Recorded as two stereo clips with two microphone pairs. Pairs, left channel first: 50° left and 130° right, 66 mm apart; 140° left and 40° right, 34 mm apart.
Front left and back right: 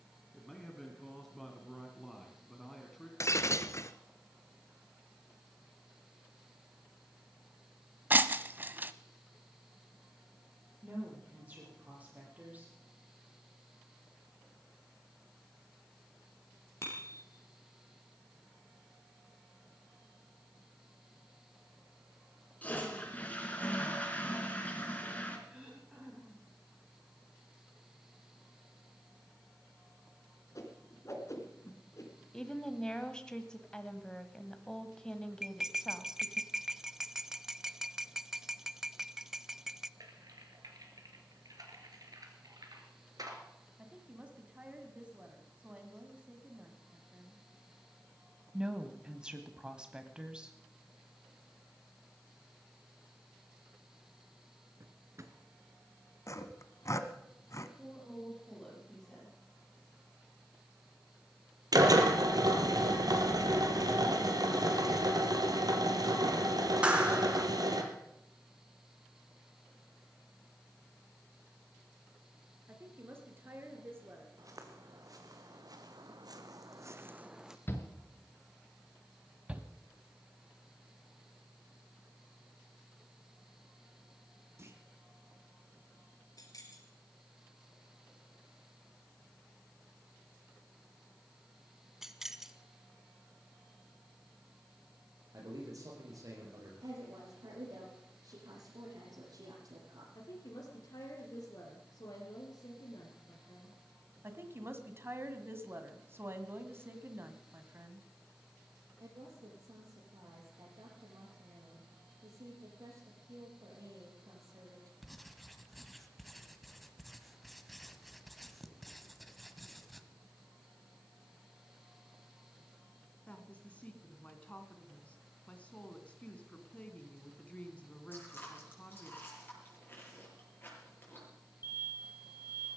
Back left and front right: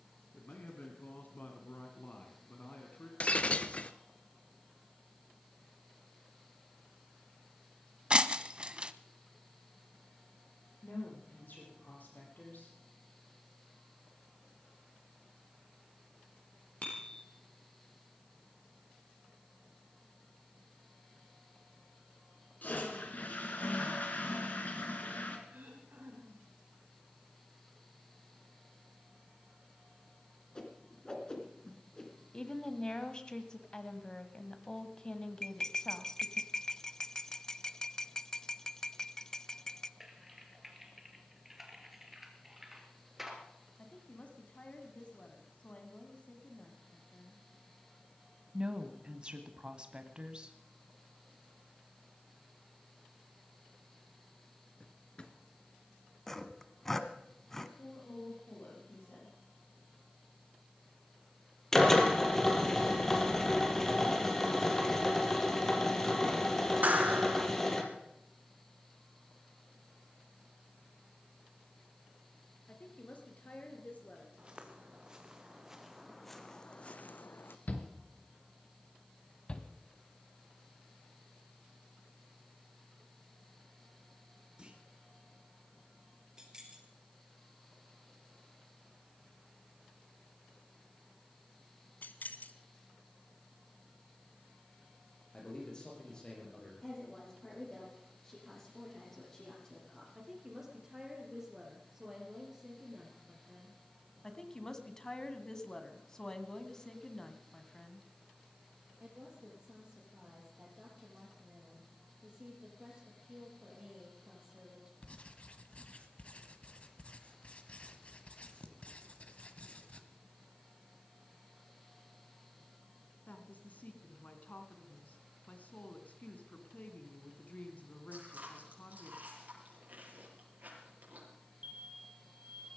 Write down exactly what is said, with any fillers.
It may have been caused by the bright light, but I attribute... No, answered the prospectors. Even the narrow streets of Edinburgh and the old Canongate itself became I think you must be tired of this letter, so I'm going to say good night, my friend. No, answered the prospectors. Poor old fellow, he said. I think you must be tired of this letter. I believe it's something saying about her. As it was, partly built, she cost four times what she ought to have cost. I think you must be tired of this letter, so I am going to say good night, my friend. I think you must be tired of this letter, so I am going to say good night, my friend. It was with some surprise that Doctor Macmillan received the first appeal for aid from Sir Richard. That is the secret of my talkativeness, my sole excuse for plaguing you with the dreams of a wretched hypochondriac.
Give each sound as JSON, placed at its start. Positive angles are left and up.
{"t": 0.3, "sound": "a man speaking", "azimuth_deg": 130, "distance_m": 2.5}
{"t": 3.2, "sound": "breaking glass", "azimuth_deg": 90, "distance_m": 1.0}
{"t": 8.1, "sound": "breaking glass", "azimuth_deg": -85, "distance_m": 0.8}
{"t": 10.8, "sound": "a woman speaking", "azimuth_deg": 160, "distance_m": 8.0}
{"t": 16.8, "sound": "a bicycle bell", "azimuth_deg": 90, "distance_m": 5.5}
{"t": 22.6, "sound": "a toilet flushing", "azimuth_deg": 110, "distance_m": 3.5}
{"t": 25.5, "sound": "throat clearing", "azimuth_deg": -55, "distance_m": 6.0}
{"t": 30.6, "sound": "a whoosh", "azimuth_deg": 75, "distance_m": 3.0}
{"t": 32.3, "sound": "a woman speaking", "azimuth_deg": 110, "distance_m": 1.2}
{"t": 35.4, "sound": "cutlery clinking", "azimuth_deg": 170, "distance_m": 0.5}
{"t": 40.0, "sound": "typing on a keyboard", "azimuth_deg": -125, "distance_m": 3.0}
{"t": 43.8, "sound": "a woman speaking", "azimuth_deg": 165, "distance_m": 1.7}
{"t": 48.5, "sound": "a woman speaking", "azimuth_deg": -70, "distance_m": 1.3}
{"t": 54.8, "sound": "a drawer", "azimuth_deg": -165, "distance_m": 1.8}
{"t": 56.3, "sound": "sawing", "azimuth_deg": 60, "distance_m": 1.3}
{"t": 57.8, "sound": "a woman speaking", "azimuth_deg": 130, "distance_m": 7.5}
{"t": 61.7, "sound": "a drill", "azimuth_deg": -145, "distance_m": 2.5}
{"t": 66.8, "sound": "a clap", "azimuth_deg": -65, "distance_m": 2.5}
{"t": 72.7, "sound": "a woman speaking", "azimuth_deg": 175, "distance_m": 4.5}
{"t": 74.4, "sound": "footsteps", "azimuth_deg": -105, "distance_m": 3.5}
{"t": 77.7, "sound": "a shout", "azimuth_deg": 100, "distance_m": 3.0}
{"t": 79.5, "sound": "a shout", "azimuth_deg": 175, "distance_m": 1.1}
{"t": 84.6, "sound": "a clunk", "azimuth_deg": -95, "distance_m": 3.0}
{"t": 86.4, "sound": "keys jangling", "azimuth_deg": 30, "distance_m": 3.5}
{"t": 92.0, "sound": "keys jangling", "azimuth_deg": 145, "distance_m": 1.1}
{"t": 95.3, "sound": "a man speaking", "azimuth_deg": -155, "distance_m": 5.0}
{"t": 96.8, "sound": "a woman speaking", "azimuth_deg": -145, "distance_m": 8.0}
{"t": 100.2, "sound": "a woman speaking", "azimuth_deg": 40, "distance_m": 4.5}
{"t": 104.2, "sound": "a woman speaking", "azimuth_deg": -160, "distance_m": 2.0}
{"t": 109.0, "sound": "a woman speaking", "azimuth_deg": -100, "distance_m": 8.0}
{"t": 115.0, "sound": "writing", "azimuth_deg": 135, "distance_m": 1.6}
{"t": 123.3, "sound": "a woman speaking", "azimuth_deg": 115, "distance_m": 2.5}
{"t": 128.1, "sound": "chewing", "azimuth_deg": -10, "distance_m": 6.0}
{"t": 131.6, "sound": "an explosion", "azimuth_deg": -85, "distance_m": 4.0}